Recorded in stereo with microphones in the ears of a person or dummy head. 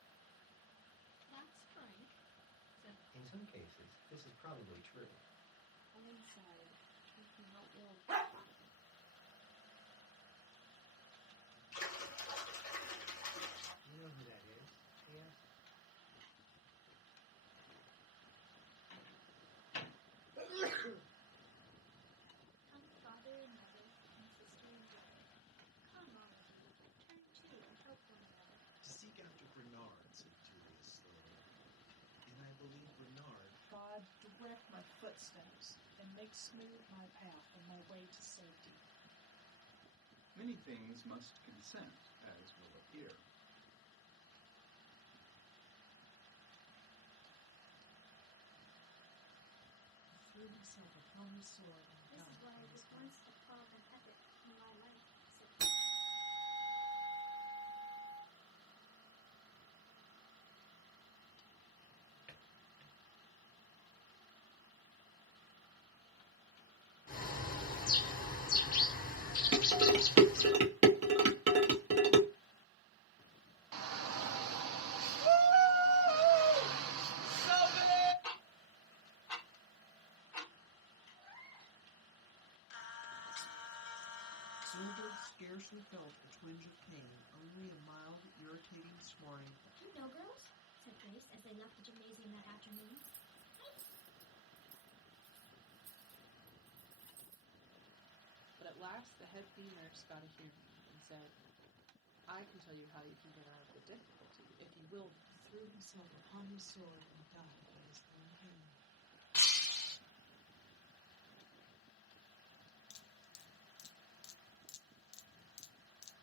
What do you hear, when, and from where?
1.3 s a woman speaking: 30° left (ahead or behind), 0.6 m
3.1 s a man speaking: 25° left (ahead or behind), 1.4 m
5.9 s a woman speaking: 25° right (ahead or behind), 0.6 m
8.1 s a dog barking: 30° right (ahead or behind), 1.0 m
11.7 s a splash: 35° left (ahead or behind), 0.9 m
13.8 s a man speaking: 15° left (ahead or behind), 1.4 m
18.9 s a microwave: 35° left (ahead or behind), 1.4 m
20.4 s a sneeze: 40° right (ahead or behind), 0.8 m
22.7 s a woman speaking: 65° right (ahead or behind), 1.0 m
28.8 s a man speaking: 35° left (ahead or behind), 1.0 m
33.7 s a woman speaking: 75° right (ahead or behind), 1.2 m
40.4 s a man speaking: 65° right (ahead or behind), 1.2 m
50.1 s a woman speaking: 50° left (ahead or behind), 0.8 m
52.1 s a woman speaking: 55° left (ahead or behind), 0.7 m
55.6 s a bell: 25° right (ahead or behind), 1.5 m
61.8 s a drawer: 5° right (ahead or behind), 0.7 m
67.1 s a bird: 35° left (ahead or behind), 0.5 m
69.5 s dishes clattering: 40° right (ahead or behind), 0.9 m
73.7 s a shout: 80° right, 0.6 m
78.2 s ticking: 10° left (ahead or behind), 0.9 m
81.2 s a cat meowing: 10° left (ahead or behind), 0.9 m
82.7 s singing: 50° left (ahead or behind), 0.6 m
84.7 s a woman speaking: 75° left (ahead or behind), 1.1 m
89.8 s a woman speaking: 25° left (ahead or behind), 1.5 m
92.7 s keys jangling: 40° right (ahead or behind), 0.7 m
98.6 s a woman speaking: 25° right (ahead or behind), 0.5 m
105.3 s a woman speaking: 65° right (ahead or behind), 1.4 m
109.3 s breaking glass: 15° left (ahead or behind), 1.5 m
112.9 s dripping: 45° left (ahead or behind), 0.6 m